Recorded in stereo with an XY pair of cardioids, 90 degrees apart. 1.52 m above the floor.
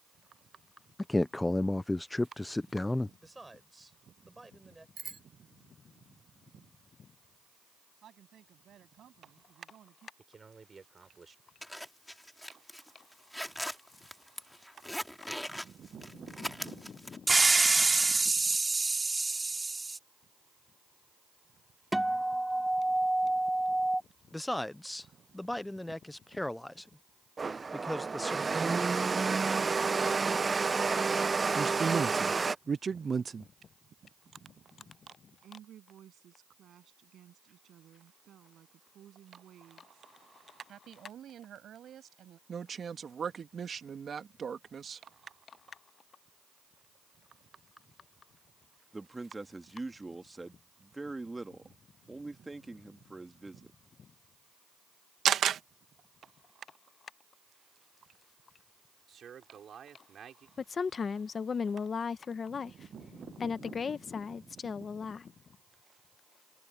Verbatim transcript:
I can't call him off his trip to sit down. Besides, the bite in the neck. I can think of better company if you're going to keep. It can only be accomplished. Besides, the bite in the neck is paralyzing because the Mister Munson, Richard Munson. Angry voices clashed against each other and fell like opposing waves. Happy only in her earliest and no chance of recognition in that darkness. The princess, as usual, said very little, only thanking him for his visit. Sir Goliath, Maggie. But sometimes a woman will lie through her life, and at the graveside still will lie.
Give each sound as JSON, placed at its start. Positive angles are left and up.
{"t": 1.0, "sound": "a man speaking", "azimuth_deg": 15}
{"t": 3.2, "sound": "a man speaking", "azimuth_deg": -15}
{"t": 5.0, "sound": "a bicycle bell", "azimuth_deg": -35}
{"t": 8.0, "sound": "a man speaking", "azimuth_deg": -65}
{"t": 10.2, "sound": "a man speaking", "azimuth_deg": -30}
{"t": 11.6, "sound": "a zipper", "azimuth_deg": 10}
{"t": 17.3, "sound": "a hiss", "azimuth_deg": -20}
{"t": 21.9, "sound": "a guitar", "azimuth_deg": -5}
{"t": 24.3, "sound": "a man speaking", "azimuth_deg": 15}
{"t": 27.4, "sound": "a blender", "azimuth_deg": -30}
{"t": 31.6, "sound": "a man speaking", "azimuth_deg": -40}
{"t": 35.3, "sound": "a woman speaking", "azimuth_deg": -70}
{"t": 40.7, "sound": "a woman speaking", "azimuth_deg": -65}
{"t": 42.5, "sound": "a woman speaking", "azimuth_deg": -45}
{"t": 48.9, "sound": "a man speaking", "azimuth_deg": -15}
{"t": 55.2, "sound": "a camera shutter", "azimuth_deg": -65}
{"t": 59.1, "sound": "a man speaking", "azimuth_deg": -55}
{"t": 60.6, "sound": "a woman speaking", "azimuth_deg": 50}